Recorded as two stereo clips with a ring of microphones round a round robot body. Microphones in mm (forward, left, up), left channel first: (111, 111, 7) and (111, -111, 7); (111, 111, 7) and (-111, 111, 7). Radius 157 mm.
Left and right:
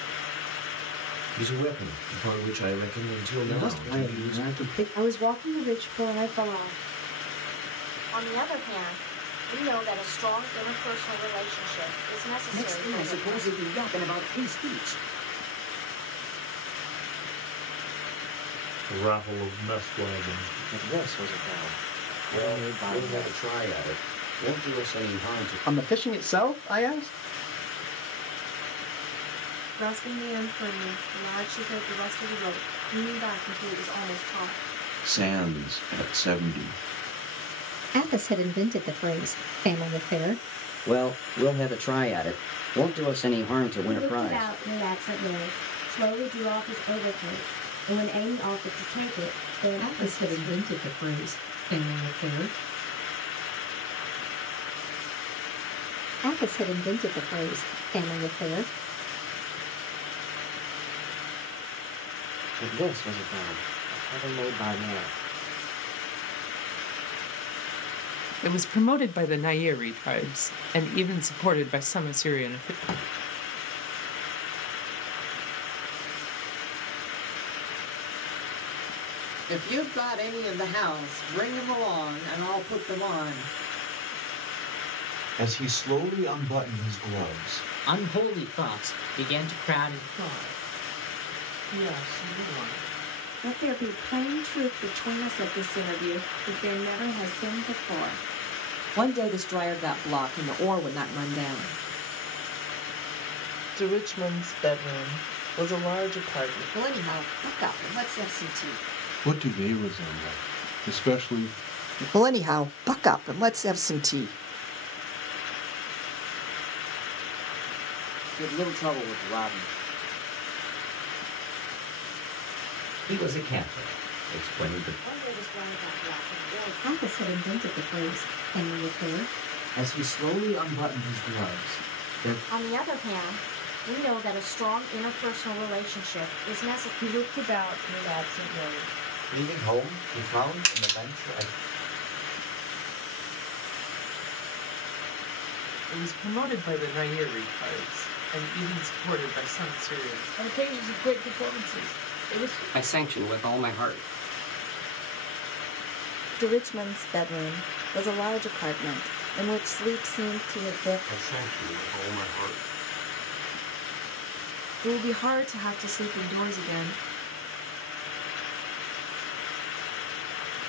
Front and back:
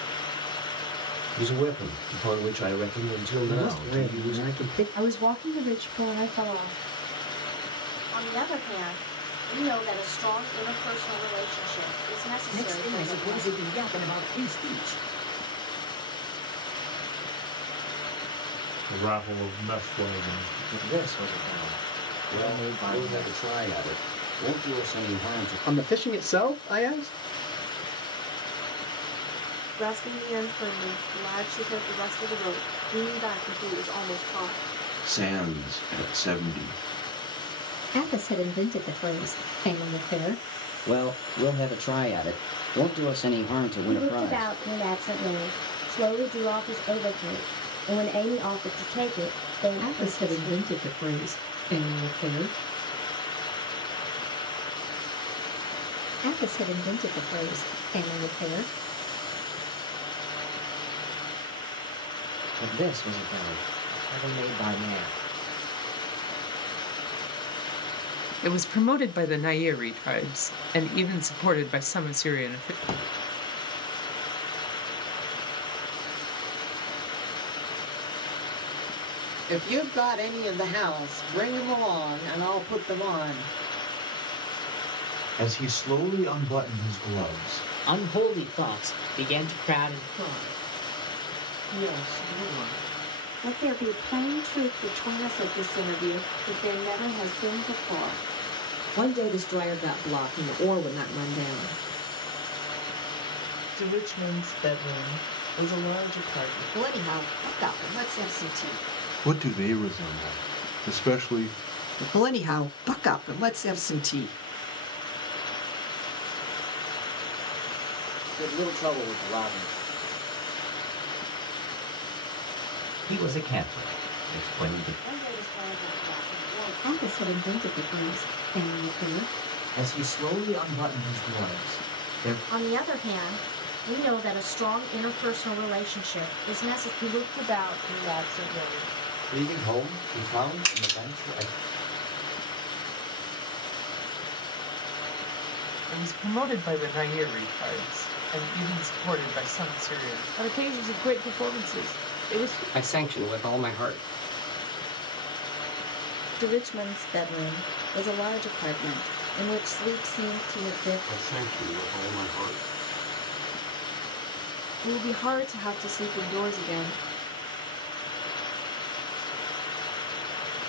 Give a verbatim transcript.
It was a weapon, upon which I reckoned until now. I use it. I was walking the ridgepole and I fell off. On the other hand, we know that a strong interpersonal relationship is necessary. Next thing I suppose you've been yapping about free speech. Raffle of mess wagon. But this was a battle. Well, we'll have a try at it. Won't do us any harm to... On the fishing itself, I asked? Grasping the end firmly, the lad shook out the rest of the rope, leaning back until it was almost taut. Sands at seventy. Atlas had invented the phrase, family affair. Well, we'll have a try at it. Won't do us any harm to win a prize. He looked about relaxedly, slowly drew off his overcoat, and when Amy offered to take it, then Atlas had invented the phrase, family affair. Atlas had invented the phrase, family affair. But this was a battle, a heaven made by man. It was promoted by the Nairi tribes, and even supported by some Assyrian officials. If you've got any in the house, bring them along, and I'll put them on. As he slowly unbuttoned his gloves, unholy thoughts began to crowd into pride. Yes, Lord. Let there be plain truth between us at this interview, if there never has been before. One day this dryer got blocked and the ore would not run down. To Richmond's bedroom was a large apartment. Well, anyhow, buck up and let's have some tea. What do they resemble? Especially... Well, anyhow, buck up and let's have some tea. He had little trouble with Latin. He was a Catholic, explained the... One day this dryer got blocked and the ore... Atlas had invented the phrase, family affair. As he slowly unbuttoned his gloves, there... On the other hand, we know that a strong interpersonal relationship is necessary. He looked about in an absent way. Leaving home, he found an adventure at... It was promoted by the Nairi tribes, and even supported by some Assyrian. On occasions of great performances, it was... I sanctioned with all my heart. De Richmond's bedroom was a large apartment, in which sleep seemed to have been... I sanctioned with all my heart. It will be hard to have to sleep indoors again.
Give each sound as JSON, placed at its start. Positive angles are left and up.
{"t": 1.4, "sound": "a man speaking", "azimuth_deg": -100, "distance_m": 2.0}
{"t": 3.4, "sound": "a man speaking", "azimuth_deg": 25, "distance_m": 1.5}
{"t": 5.0, "sound": "a woman speaking", "azimuth_deg": -130, "distance_m": 1.5}
{"t": 8.1, "sound": "a woman speaking", "azimuth_deg": -125, "distance_m": 3.0}
{"t": 12.5, "sound": "a man speaking", "azimuth_deg": -95, "distance_m": 2.0}
{"t": 18.9, "sound": "a man speaking", "azimuth_deg": -100, "distance_m": 2.5}
{"t": 20.7, "sound": "a man speaking", "azimuth_deg": -140, "distance_m": 0.8}
{"t": 22.3, "sound": "a man speaking", "azimuth_deg": -125, "distance_m": 2.5}
{"t": 25.7, "sound": "a man speaking", "azimuth_deg": 10, "distance_m": 1.0}
{"t": 29.8, "sound": "a woman speaking", "azimuth_deg": -90, "distance_m": 1.5}
{"t": 35.0, "sound": "a man speaking", "azimuth_deg": -95, "distance_m": 1.1}
{"t": 37.9, "sound": "a woman speaking", "azimuth_deg": -55, "distance_m": 0.6}
{"t": 40.9, "sound": "a man speaking", "azimuth_deg": 20, "distance_m": 0.5}
{"t": 43.9, "sound": "a woman speaking", "azimuth_deg": -120, "distance_m": 2.5}
{"t": 49.8, "sound": "a woman speaking", "azimuth_deg": -120, "distance_m": 2.5}
{"t": 56.2, "sound": "a woman speaking", "azimuth_deg": 10, "distance_m": 0.8}
{"t": 62.6, "sound": "a man speaking", "azimuth_deg": -165, "distance_m": 0.7}
{"t": 68.4, "sound": "a woman speaking", "azimuth_deg": 40, "distance_m": 0.6}
{"t": 72.8, "sound": "a drawer", "azimuth_deg": 60, "distance_m": 0.8}
{"t": 79.5, "sound": "a woman speaking", "azimuth_deg": -140, "distance_m": 1.7}
{"t": 85.4, "sound": "a man speaking", "azimuth_deg": -70, "distance_m": 1.3}
{"t": 87.9, "sound": "a man speaking", "azimuth_deg": 55, "distance_m": 1.0}
{"t": 90.2, "sound": "a woman speaking", "azimuth_deg": -125, "distance_m": 1.3}
{"t": 93.4, "sound": "a woman speaking", "azimuth_deg": -115, "distance_m": 1.8}
{"t": 99.0, "sound": "a woman speaking", "azimuth_deg": -5, "distance_m": 1.1}
{"t": 103.8, "sound": "a woman speaking", "azimuth_deg": 20, "distance_m": 1.3}
{"t": 106.7, "sound": "a woman speaking", "azimuth_deg": -130, "distance_m": 0.7}
{"t": 109.2, "sound": "a man speaking", "azimuth_deg": 65, "distance_m": 0.7}
{"t": 112.1, "sound": "a woman speaking", "azimuth_deg": -15, "distance_m": 0.6}
{"t": 118.4, "sound": "a man speaking", "azimuth_deg": 30, "distance_m": 1.2}
{"t": 123.1, "sound": "a man speaking", "azimuth_deg": -95, "distance_m": 2.0}
{"t": 125.0, "sound": "a woman speaking", "azimuth_deg": -115, "distance_m": 3.0}
{"t": 126.8, "sound": "a woman speaking", "azimuth_deg": -120, "distance_m": 2.5}
{"t": 129.8, "sound": "a man speaking", "azimuth_deg": -105, "distance_m": 2.0}
{"t": 132.5, "sound": "a woman speaking", "azimuth_deg": -140, "distance_m": 0.8}
{"t": 137.0, "sound": "a woman speaking", "azimuth_deg": -110, "distance_m": 0.8}
{"t": 139.3, "sound": "a man speaking", "azimuth_deg": -125, "distance_m": 3.0}
{"t": 140.7, "sound": "crushing", "azimuth_deg": -110, "distance_m": 1.7}
{"t": 145.9, "sound": "a woman speaking", "azimuth_deg": 80, "distance_m": 1.1}
{"t": 150.4, "sound": "a woman speaking", "azimuth_deg": 105, "distance_m": 1.0}
{"t": 152.7, "sound": "a man speaking", "azimuth_deg": -90, "distance_m": 2.0}
{"t": 156.4, "sound": "a woman speaking", "azimuth_deg": 15, "distance_m": 0.9}
{"t": 161.1, "sound": "a man speaking", "azimuth_deg": -110, "distance_m": 3.5}
{"t": 164.8, "sound": "a woman speaking", "azimuth_deg": -80, "distance_m": 0.8}